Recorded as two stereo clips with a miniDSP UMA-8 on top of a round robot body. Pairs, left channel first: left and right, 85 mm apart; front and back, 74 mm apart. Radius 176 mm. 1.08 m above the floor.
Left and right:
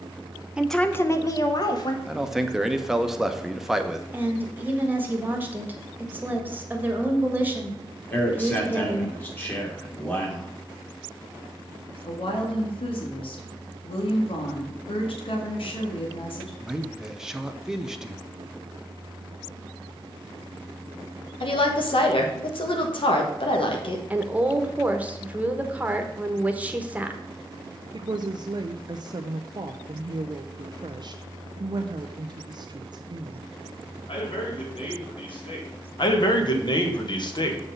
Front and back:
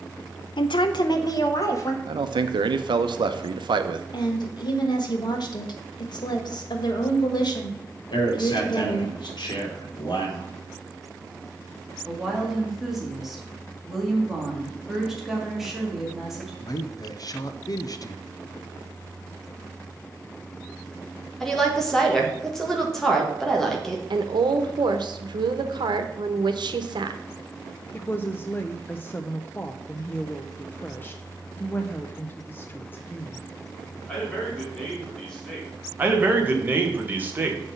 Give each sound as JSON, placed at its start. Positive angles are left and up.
{"t": 0.6, "sound": "a woman speaking", "azimuth_deg": -10, "distance_m": 0.6}
{"t": 2.0, "sound": "a man speaking", "azimuth_deg": -175, "distance_m": 0.9}
{"t": 4.1, "sound": "a woman speaking", "azimuth_deg": -20, "distance_m": 1.8}
{"t": 8.1, "sound": "a man speaking", "azimuth_deg": 20, "distance_m": 3.0}
{"t": 12.0, "sound": "a woman speaking", "azimuth_deg": 95, "distance_m": 2.0}
{"t": 16.6, "sound": "a man speaking", "azimuth_deg": -5, "distance_m": 0.8}
{"t": 21.4, "sound": "a woman speaking", "azimuth_deg": 85, "distance_m": 1.6}
{"t": 24.1, "sound": "a woman speaking", "azimuth_deg": -165, "distance_m": 1.2}
{"t": 27.9, "sound": "a woman speaking", "azimuth_deg": -60, "distance_m": 0.8}
{"t": 34.1, "sound": "a man speaking", "azimuth_deg": 75, "distance_m": 4.5}
{"t": 36.0, "sound": "a man speaking", "azimuth_deg": 115, "distance_m": 1.9}